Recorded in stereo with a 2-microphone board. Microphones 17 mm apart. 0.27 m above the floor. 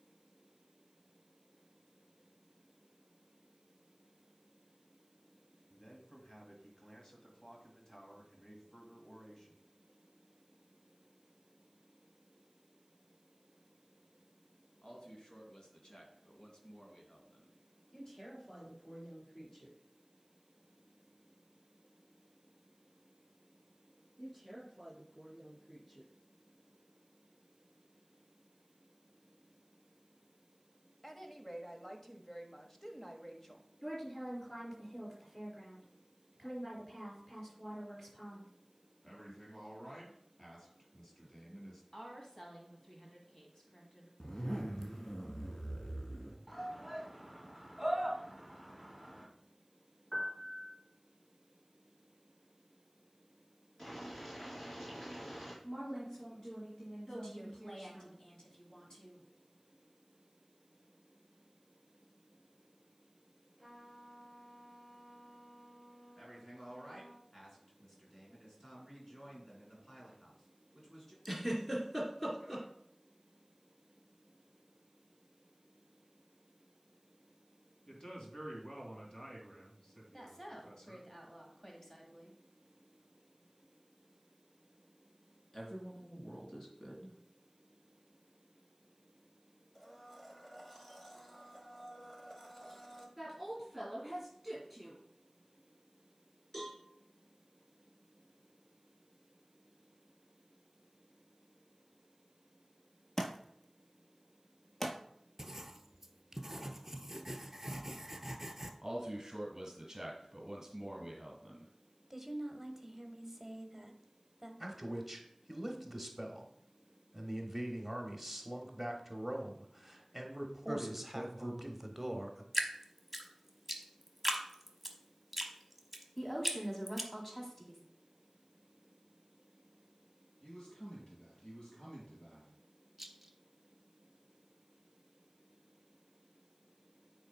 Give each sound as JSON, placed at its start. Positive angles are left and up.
{"t": 5.7, "sound": "a man speaking", "side_deg": 35, "distance_m": 1.9}
{"t": 14.8, "sound": "a man speaking", "side_deg": 55, "distance_m": 1.9}
{"t": 17.9, "sound": "a woman speaking", "side_deg": 30, "distance_m": 4.5}
{"t": 24.2, "sound": "a woman speaking", "side_deg": 0, "distance_m": 4.0}
{"t": 31.0, "sound": "a woman speaking", "side_deg": 20, "distance_m": 0.9}
{"t": 33.8, "sound": "a woman speaking", "side_deg": 25, "distance_m": 4.5}
{"t": 39.0, "sound": "a man speaking", "side_deg": 35, "distance_m": 4.5}
{"t": 41.9, "sound": "a woman speaking", "side_deg": 30, "distance_m": 2.5}
{"t": 44.2, "sound": "a zipper", "side_deg": 35, "distance_m": 1.4}
{"t": 46.5, "sound": "a shout", "side_deg": 5, "distance_m": 2.0}
{"t": 50.1, "sound": "a piano", "side_deg": 25, "distance_m": 2.5}
{"t": 53.8, "sound": "boiling", "side_deg": 30, "distance_m": 3.5}
{"t": 55.6, "sound": "a woman speaking", "side_deg": 25, "distance_m": 3.0}
{"t": 57.1, "sound": "a woman speaking", "side_deg": 45, "distance_m": 3.0}
{"t": 63.6, "sound": "a trumpet", "side_deg": 15, "distance_m": 4.0}
{"t": 66.2, "sound": "a man speaking", "side_deg": 30, "distance_m": 3.5}
{"t": 71.2, "sound": "a giggle", "side_deg": 15, "distance_m": 2.0}
{"t": 77.9, "sound": "a man speaking", "side_deg": 50, "distance_m": 2.5}
{"t": 80.1, "sound": "a woman speaking", "side_deg": 25, "distance_m": 1.7}
{"t": 85.5, "sound": "a woman speaking", "side_deg": 40, "distance_m": 3.0}
{"t": 89.8, "sound": "a blender", "side_deg": 20, "distance_m": 1.3}
{"t": 93.2, "sound": "a woman speaking", "side_deg": 0, "distance_m": 3.5}
{"t": 96.5, "sound": "a cowbell", "side_deg": 30, "distance_m": 4.0}
{"t": 103.2, "sound": "a thud", "side_deg": 30, "distance_m": 1.0}
{"t": 105.4, "sound": "writing", "side_deg": -15, "distance_m": 0.8}
{"t": 108.8, "sound": "a man speaking", "side_deg": -30, "distance_m": 1.2}
{"t": 112.1, "sound": "a woman speaking", "side_deg": -15, "distance_m": 1.0}
{"t": 114.6, "sound": "a man speaking", "side_deg": 0, "distance_m": 1.1}
{"t": 120.7, "sound": "a man speaking", "side_deg": -15, "distance_m": 1.0}
{"t": 122.5, "sound": "dripping", "side_deg": 0, "distance_m": 1.0}
{"t": 126.2, "sound": "a woman speaking", "side_deg": 20, "distance_m": 2.0}
{"t": 130.4, "sound": "a man speaking", "side_deg": 55, "distance_m": 2.0}
{"t": 133.0, "sound": "a rattle", "side_deg": -5, "distance_m": 0.7}